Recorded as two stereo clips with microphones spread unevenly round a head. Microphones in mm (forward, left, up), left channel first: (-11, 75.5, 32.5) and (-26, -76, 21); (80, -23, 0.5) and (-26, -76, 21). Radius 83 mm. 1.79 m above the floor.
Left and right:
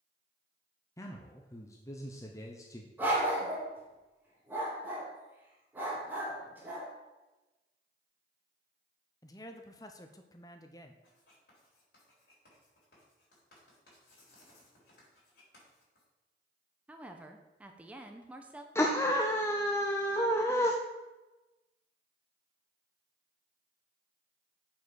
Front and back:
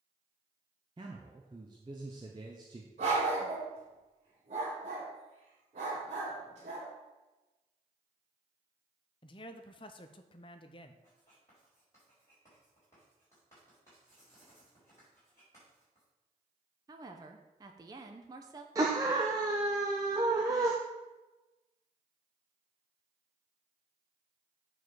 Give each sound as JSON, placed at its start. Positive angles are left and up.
{"t": 1.0, "sound": "a man speaking", "azimuth_deg": 150, "distance_m": 0.7}
{"t": 3.0, "sound": "a dog barking", "azimuth_deg": -175, "distance_m": 2.5}
{"t": 9.2, "sound": "a man speaking", "azimuth_deg": 45, "distance_m": 0.6}
{"t": 11.0, "sound": "writing", "azimuth_deg": 100, "distance_m": 4.5}
{"t": 16.9, "sound": "a woman speaking", "azimuth_deg": 180, "distance_m": 0.7}
{"t": 18.8, "sound": "a scream", "azimuth_deg": 150, "distance_m": 0.5}